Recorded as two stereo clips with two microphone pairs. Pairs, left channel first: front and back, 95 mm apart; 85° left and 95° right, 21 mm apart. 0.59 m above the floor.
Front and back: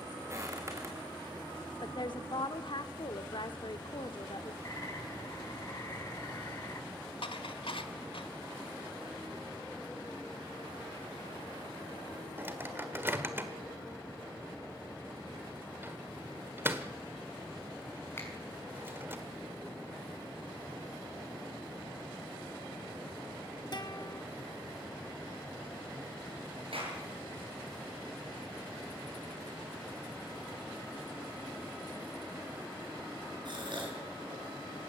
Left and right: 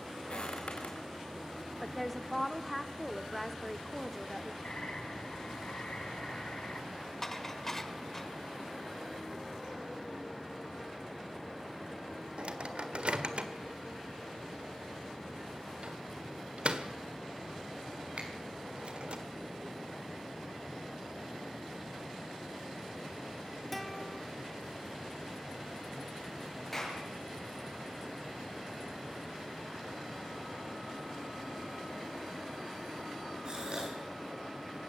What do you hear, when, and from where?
0.3 s footsteps: 125° left, 3 m
1.8 s a woman speaking: straight ahead, 1.2 m
4.7 s a bird: 55° left, 5 m
7.2 s dishes clattering: 15° left, 1.5 m
12.4 s a microwave: 115° right, 1.7 m
18.2 s a finger snap: 65° right, 5.5 m
23.7 s a guitar: 5° left, 1.5 m
26.7 s a clap: 165° left, 7 m
33.5 s a gasp: 145° right, 8 m